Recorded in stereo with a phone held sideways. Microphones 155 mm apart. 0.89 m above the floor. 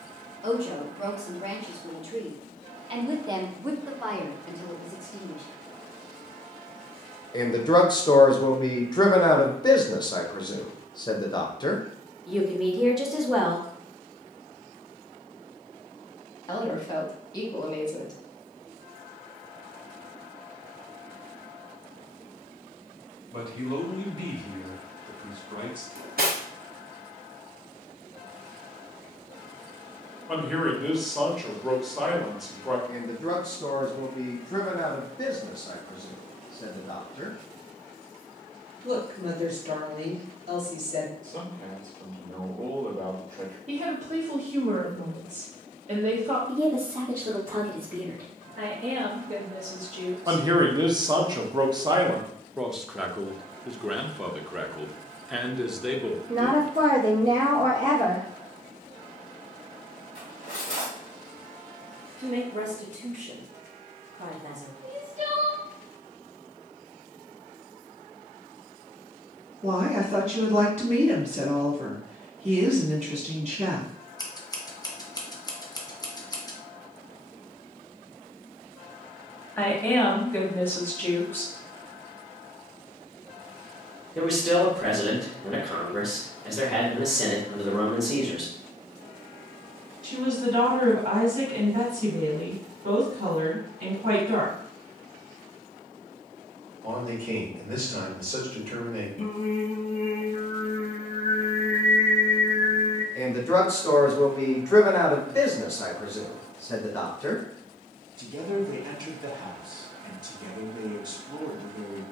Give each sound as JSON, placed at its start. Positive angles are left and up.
{"t": 0.4, "sound": "a woman speaking", "side_deg": -45, "distance_m": 1.8}
{"t": 7.3, "sound": "a man speaking", "side_deg": 30, "distance_m": 0.6}
{"t": 12.3, "sound": "a woman speaking", "side_deg": 0, "distance_m": 0.8}
{"t": 16.5, "sound": "a woman speaking", "side_deg": 25, "distance_m": 1.0}
{"t": 23.3, "sound": "a man speaking", "side_deg": -30, "distance_m": 1.4}
{"t": 25.9, "sound": "cutlery clinking", "side_deg": -75, "distance_m": 0.8}
{"t": 30.3, "sound": "a man speaking", "side_deg": 0, "distance_m": 1.0}
{"t": 32.9, "sound": "a man speaking", "side_deg": 25, "distance_m": 0.9}
{"t": 38.8, "sound": "a woman speaking", "side_deg": -50, "distance_m": 1.8}
{"t": 41.2, "sound": "a man speaking", "side_deg": -55, "distance_m": 1.4}
{"t": 43.7, "sound": "a woman speaking", "side_deg": -50, "distance_m": 1.4}
{"t": 46.5, "sound": "a woman speaking", "side_deg": -60, "distance_m": 1.4}
{"t": 48.6, "sound": "a woman speaking", "side_deg": -50, "distance_m": 1.1}
{"t": 50.3, "sound": "a man speaking", "side_deg": -25, "distance_m": 0.7}
{"t": 52.6, "sound": "a man speaking", "side_deg": -5, "distance_m": 0.5}
{"t": 56.3, "sound": "a woman speaking", "side_deg": -50, "distance_m": 1.5}
{"t": 60.1, "sound": "cutlery clinking", "side_deg": -50, "distance_m": 1.5}
{"t": 62.2, "sound": "a woman speaking", "side_deg": -50, "distance_m": 1.1}
{"t": 64.8, "sound": "crying", "side_deg": -50, "distance_m": 0.8}
{"t": 69.6, "sound": "a woman speaking", "side_deg": -45, "distance_m": 1.7}
{"t": 74.2, "sound": "scissors", "side_deg": 25, "distance_m": 0.7}
{"t": 79.6, "sound": "a woman speaking", "side_deg": 15, "distance_m": 1.1}
{"t": 84.2, "sound": "a man speaking", "side_deg": 0, "distance_m": 1.0}
{"t": 90.0, "sound": "a woman speaking", "side_deg": -55, "distance_m": 2.0}
{"t": 96.8, "sound": "a man speaking", "side_deg": -65, "distance_m": 1.9}
{"t": 99.2, "sound": "singing", "side_deg": 45, "distance_m": 0.6}
{"t": 103.2, "sound": "a man speaking", "side_deg": 15, "distance_m": 1.2}
{"t": 108.2, "sound": "a man speaking", "side_deg": -25, "distance_m": 1.0}